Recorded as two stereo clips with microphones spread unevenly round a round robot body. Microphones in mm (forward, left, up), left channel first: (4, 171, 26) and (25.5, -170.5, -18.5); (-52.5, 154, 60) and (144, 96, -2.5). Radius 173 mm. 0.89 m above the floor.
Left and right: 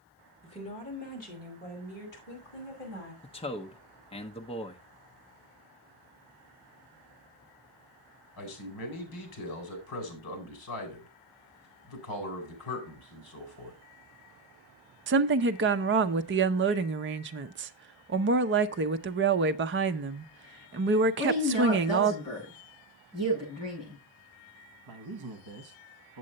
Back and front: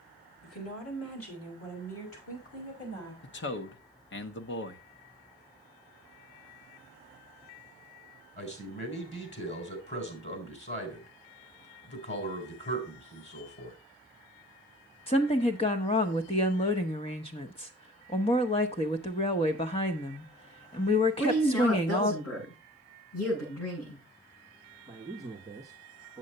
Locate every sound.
0.4 s a woman speaking: 170° left, 3 m; by 3.1 s 150° left, 5.5 m
3.2 s a man speaking: 170° left, 0.9 m
8.4 s a man speaking: 130° left, 3.5 m
15.1 s a woman speaking: 120° right, 0.6 m
21.2 s a woman speaking: 170° left, 7.5 m
24.9 s a man speaking: 105° right, 1.3 m